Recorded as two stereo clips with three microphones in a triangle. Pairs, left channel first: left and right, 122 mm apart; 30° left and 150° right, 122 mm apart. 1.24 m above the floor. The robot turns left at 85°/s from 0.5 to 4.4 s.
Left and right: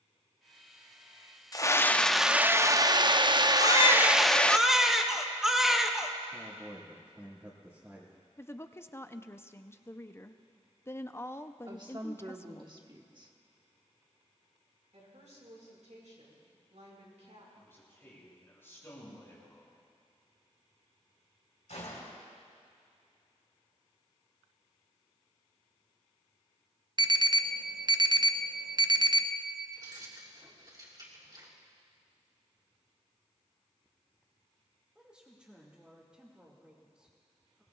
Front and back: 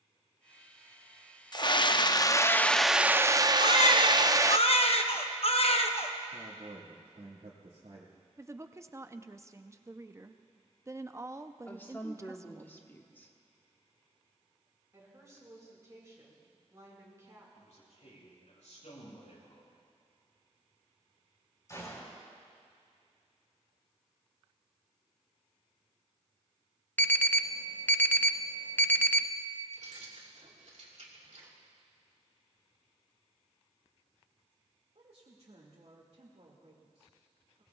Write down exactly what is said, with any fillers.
Oh boy, they're playing up the sight. If the book is not interesting to the reader, then in all but of some verbal disputes. At her solicitation, Lyman Cap there was a cave and a stone lay above. Let us return to our temporal rings.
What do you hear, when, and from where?
1.5 s a scream: 55° left, 0.6 m; by 4.6 s 170° left, 0.6 m
3.6 s a baby crying: 65° left, 0.8 m; by 6.1 s 5° right, 0.8 m
6.3 s a man speaking: 160° right, 1.9 m
8.4 s a woman speaking: 155° left, 0.6 m
11.7 s a woman speaking: 40° right, 1.5 m
14.9 s a woman speaking: 85° right, 5 m
17.6 s a man speaking: 20° left, 6 m
21.7 s a gunshot: 90° left, 4 m
27.0 s an alarm: 45° right, 0.6 m
29.7 s keys jangling: 140° right, 3 m
35.0 s a woman speaking: 170° right, 2 m